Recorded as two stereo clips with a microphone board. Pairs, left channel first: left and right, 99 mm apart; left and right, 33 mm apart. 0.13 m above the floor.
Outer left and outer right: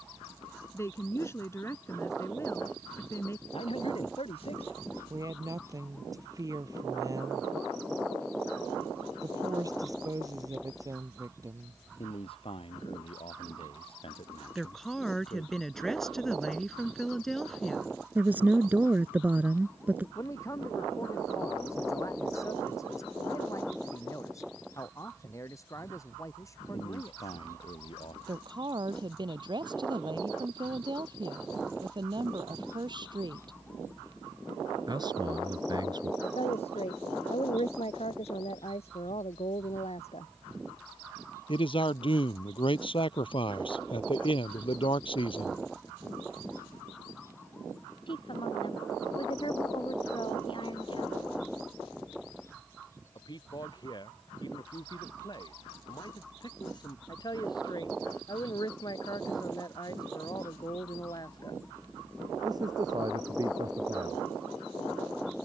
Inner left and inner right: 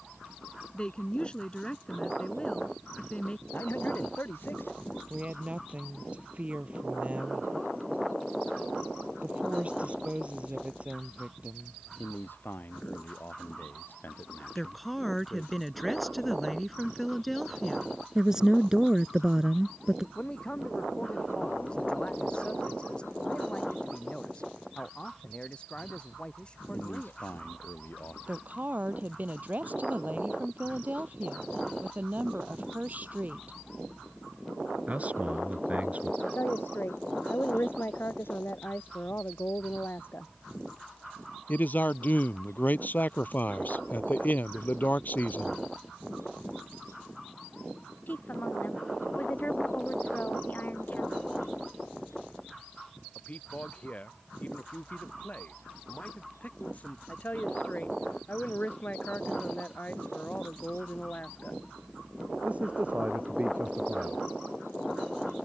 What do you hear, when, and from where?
0.7 s a woman speaking: 30° left (ahead or behind)
3.5 s a man speaking: 65° left (ahead or behind)
5.1 s a woman speaking: 35° right (ahead or behind)
12.0 s a man speaking: 60° left (ahead or behind)
14.6 s a woman speaking: 5° left (ahead or behind)
18.1 s a woman speaking: 15° right (ahead or behind)
20.1 s a man speaking: 30° left (ahead or behind)
26.7 s a man speaking: 60° left (ahead or behind)
28.3 s a woman speaking: 45° right (ahead or behind)
34.9 s a man speaking: 45° right (ahead or behind)
36.2 s a woman speaking: 75° left (ahead or behind)
41.5 s a man speaking: 55° left (ahead or behind)
48.1 s a woman speaking: 50° left (ahead or behind)
53.1 s a man speaking: 45° left (ahead or behind)
57.1 s a woman speaking: 45° left (ahead or behind)
62.4 s a man speaking: 40° right (ahead or behind)